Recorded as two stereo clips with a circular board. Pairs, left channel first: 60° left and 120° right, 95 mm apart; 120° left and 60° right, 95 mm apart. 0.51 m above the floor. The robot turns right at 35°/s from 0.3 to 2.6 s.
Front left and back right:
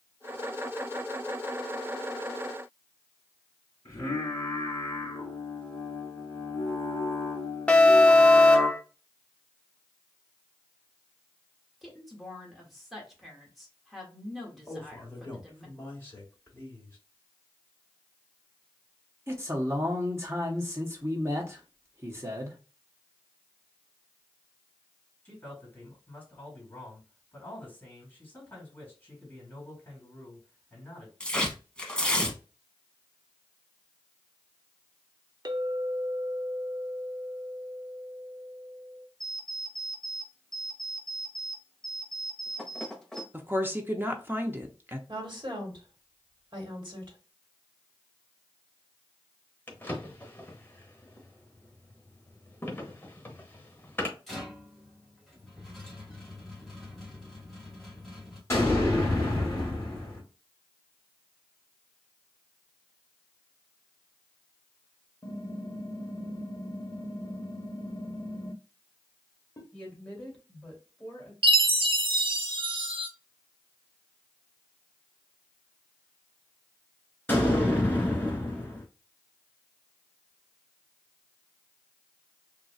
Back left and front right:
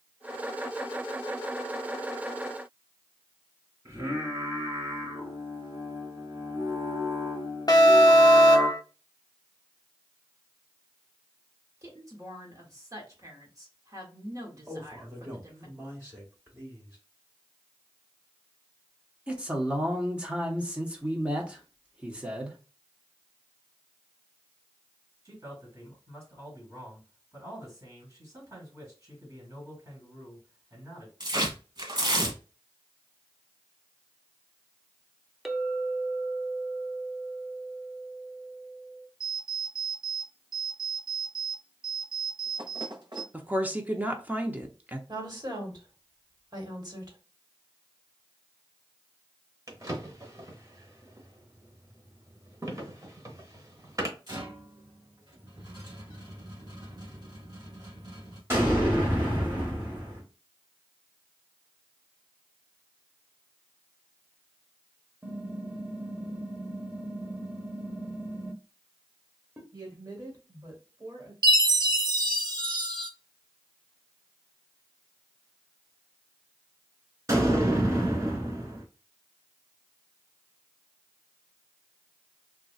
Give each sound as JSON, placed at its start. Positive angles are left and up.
{"t": 3.9, "sound": "singing", "azimuth_deg": 0, "distance_m": 2.0}
{"t": 7.7, "sound": "an alarm", "azimuth_deg": 130, "distance_m": 0.6}
{"t": 11.8, "sound": "a woman speaking", "azimuth_deg": -30, "distance_m": 1.4}
{"t": 14.7, "sound": "a man speaking", "azimuth_deg": 0, "distance_m": 2.5}
{"t": 19.3, "sound": "a man speaking", "azimuth_deg": -125, "distance_m": 1.0}
{"t": 25.2, "sound": "a man speaking", "azimuth_deg": -5, "distance_m": 2.5}
{"t": 31.2, "sound": "tearing paper", "azimuth_deg": -20, "distance_m": 0.9}
{"t": 35.5, "sound": "a clink", "azimuth_deg": -145, "distance_m": 0.5}
{"t": 39.2, "sound": "an alarm clock", "azimuth_deg": -25, "distance_m": 1.0}
{"t": 43.3, "sound": "a woman speaking", "azimuth_deg": -100, "distance_m": 0.7}
{"t": 45.1, "sound": "a woman speaking", "azimuth_deg": -90, "distance_m": 1.6}
{"t": 49.7, "sound": "a drawer", "azimuth_deg": -5, "distance_m": 0.9}
{"t": 54.3, "sound": "a rattle", "azimuth_deg": -20, "distance_m": 1.9}
{"t": 58.5, "sound": "an explosion", "azimuth_deg": 5, "distance_m": 2.5}
{"t": 65.2, "sound": "typing on a keyboard", "azimuth_deg": 15, "distance_m": 0.8}
{"t": 69.7, "sound": "a woman speaking", "azimuth_deg": -15, "distance_m": 2.0}
{"t": 71.4, "sound": "a chime", "azimuth_deg": -100, "distance_m": 0.6}
{"t": 77.3, "sound": "an explosion", "azimuth_deg": -10, "distance_m": 1.2}